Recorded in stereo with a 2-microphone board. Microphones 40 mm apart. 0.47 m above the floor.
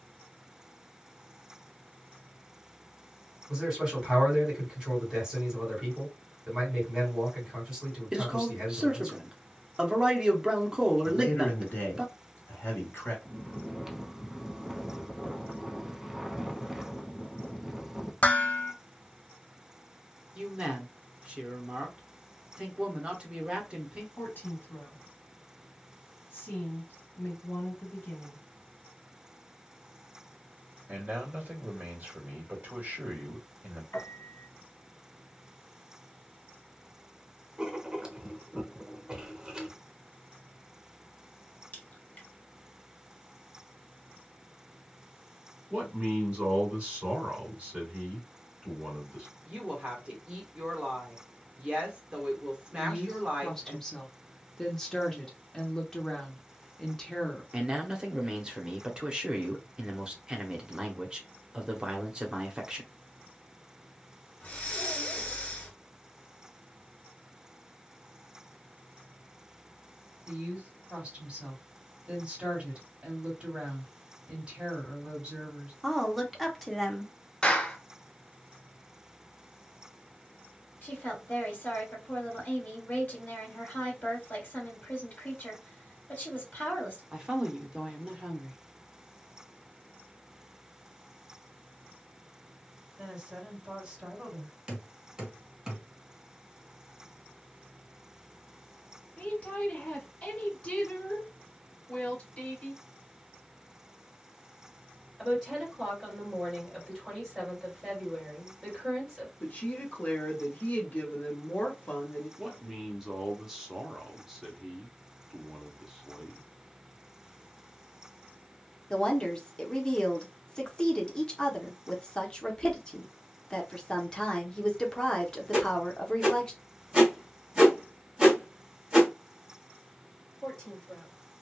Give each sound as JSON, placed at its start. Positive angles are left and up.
{"t": 3.5, "sound": "a man speaking", "side_deg": -15, "distance_m": 2.0}
{"t": 8.1, "sound": "a man speaking", "side_deg": -20, "distance_m": 0.8}
{"t": 11.1, "sound": "a man speaking", "side_deg": 60, "distance_m": 1.7}
{"t": 13.2, "sound": "snoring", "side_deg": -5, "distance_m": 0.6}
{"t": 18.2, "sound": "dishes clattering", "side_deg": 35, "distance_m": 0.5}
{"t": 20.4, "sound": "a man speaking", "side_deg": -25, "distance_m": 0.7}
{"t": 24.2, "sound": "a woman speaking", "side_deg": 60, "distance_m": 1.7}
{"t": 30.9, "sound": "a man speaking", "side_deg": -35, "distance_m": 1.5}
{"t": 33.9, "sound": "a piano", "side_deg": 75, "distance_m": 1.6}
{"t": 37.6, "sound": "writing", "side_deg": -15, "distance_m": 0.6}
{"t": 41.7, "sound": "a crack", "side_deg": 40, "distance_m": 0.9}
{"t": 45.7, "sound": "a man speaking", "side_deg": -30, "distance_m": 2.0}
{"t": 49.5, "sound": "a woman speaking", "side_deg": -25, "distance_m": 1.1}
{"t": 52.8, "sound": "a woman speaking", "side_deg": 15, "distance_m": 0.7}
{"t": 57.5, "sound": "a man speaking", "side_deg": -20, "distance_m": 0.7}
{"t": 64.4, "sound": "breathing", "side_deg": 40, "distance_m": 1.2}
{"t": 70.2, "sound": "a woman speaking", "side_deg": -20, "distance_m": 2.0}
{"t": 75.8, "sound": "a woman speaking", "side_deg": 0, "distance_m": 0.7}
{"t": 77.4, "sound": "a clap", "side_deg": 20, "distance_m": 1.3}
{"t": 80.8, "sound": "a woman speaking", "side_deg": 50, "distance_m": 1.7}
{"t": 87.1, "sound": "a woman speaking", "side_deg": -20, "distance_m": 0.8}
{"t": 93.0, "sound": "a woman speaking", "side_deg": -15, "distance_m": 2.0}
{"t": 94.7, "sound": "knocking", "side_deg": -15, "distance_m": 1.8}
{"t": 99.2, "sound": "a woman speaking", "side_deg": 35, "distance_m": 1.6}
{"t": 105.2, "sound": "a woman speaking", "side_deg": -5, "distance_m": 1.7}
{"t": 109.4, "sound": "a woman speaking", "side_deg": 45, "distance_m": 1.1}
{"t": 112.4, "sound": "a man speaking", "side_deg": -10, "distance_m": 0.7}
{"t": 118.9, "sound": "a woman speaking", "side_deg": 20, "distance_m": 0.7}
{"t": 125.5, "sound": "a whoosh", "side_deg": -20, "distance_m": 1.4}
{"t": 130.4, "sound": "a woman speaking", "side_deg": 15, "distance_m": 1.6}